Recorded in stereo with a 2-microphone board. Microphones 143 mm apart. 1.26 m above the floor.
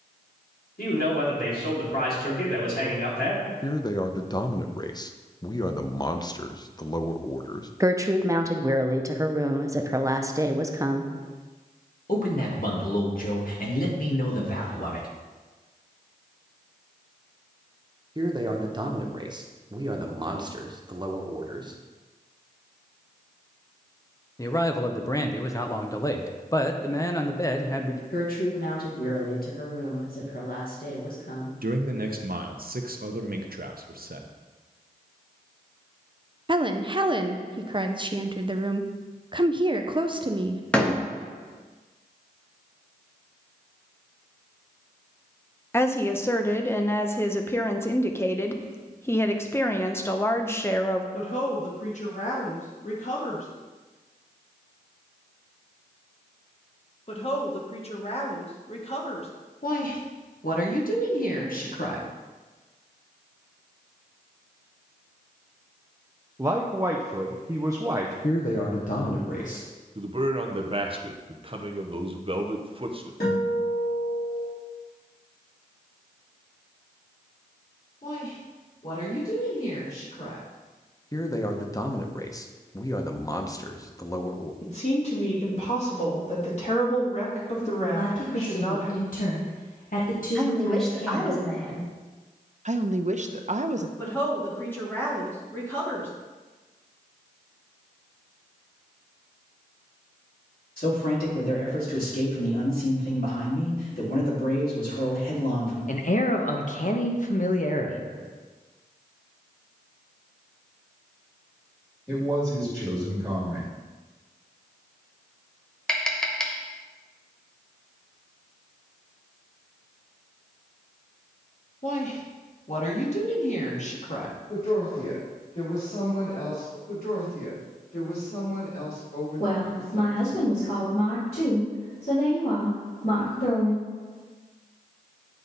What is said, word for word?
Do you know whether they sold the prize turkey that was hanging out there? Here they are the dominant race. We are the monsters, the lower orders. Gertrude mounted wearily to her room as if her last day was come. Open that bundle, old Joe, and let me know the value of it. Here they are the dominant race. We are the monsters, the lower orders. The arrival of the brandy was not long delayed, but the man on the bed had re- Gertrude mounted wearily to her room as if her last day was come. During the next mile, six other mink traps were set. Helen, Helen, he cried as she entered the room. Come here, close to me. As he asserted, and as his appearance indicated, he had experienced a large share of Behold, the creature rattles, recovers. But ho, the creature rattles, recovers. Why, what are you doing here? She cried. Like Whitefoot, he was white. Here they are the dominant race. To the bird on the basket, the coming of those velvet footsteps. Why, what are you doing here? She cried. Here they are the dominant race. We are the monsters, the lower orders. It seemed to me impossible that the terrible wreck of the raft should not have returned. At the two I only wish that I was a man. I only wish that I was a But ho, the creature rattles, recovers. So frantic were their efforts to escape from the unseen thing behind me that one of the braves was hurled headlong from an air of uncanny familiarity. It was his chosen comrade. Why, what are you doing here? She cried. But Dorothea, there was someone else. But Dorothea, there was someone else over well, there. Well, my husband was called Mark, too. So there you are, Mark Berlin.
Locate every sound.
0.8 s a man speaking: 80° left, 3.5 m
3.6 s a man speaking: 25° left (ahead or behind), 0.6 m
7.8 s a woman speaking: 20° right (ahead or behind), 0.6 m
12.1 s a man speaking: 70° left (ahead or behind), 1.7 m
18.1 s a man speaking: 30° right (ahead or behind), 0.8 m
24.4 s a man speaking: 20° left (ahead or behind), 0.6 m
28.1 s a woman speaking: 75° left (ahead or behind), 1.5 m
31.6 s a man speaking: 75° right (ahead or behind), 0.8 m
36.5 s a woman speaking: 35° right (ahead or behind), 0.5 m
40.7 s a door slam: 10° left (ahead or behind), 1.1 m
45.7 s a woman speaking: 15° left (ahead or behind), 0.7 m
51.1 s a woman speaking: 55° left (ahead or behind), 1.4 m
57.1 s a woman speaking: 40° left (ahead or behind), 1.2 m
59.6 s a woman speaking: 70° left (ahead or behind), 1.2 m
66.4 s a man speaking: 20° right (ahead or behind), 0.6 m
68.2 s a man speaking: 60° left (ahead or behind), 0.9 m
70.0 s a man speaking: 35° right (ahead or behind), 0.8 m
73.2 s a guitar: 80° left, 3 m
78.0 s a woman speaking: 65° left (ahead or behind), 3.5 m
81.1 s a man speaking: 20° left (ahead or behind), 0.8 m
84.6 s a woman speaking: 45° left (ahead or behind), 2 m
88.0 s a woman speaking: 65° left (ahead or behind), 1.1 m
90.3 s a woman speaking: centre (ahead or behind), 2.5 m
92.7 s a woman speaking: 50° right (ahead or behind), 0.6 m
94.0 s a woman speaking: 15° left (ahead or behind), 1.2 m
100.8 s a man speaking: 75° left (ahead or behind), 3 m
105.9 s a man speaking: 55° left (ahead or behind), 0.9 m
112.1 s a man speaking: 5° left (ahead or behind), 2.5 m
115.9 s tapping: 5° left (ahead or behind), 0.9 m
121.8 s a woman speaking: 50° left (ahead or behind), 1.5 m
124.5 s a woman speaking: 45° left (ahead or behind), 2 m
126.9 s a woman speaking: 80° left, 3.5 m
129.4 s a woman speaking: 85° left, 3 m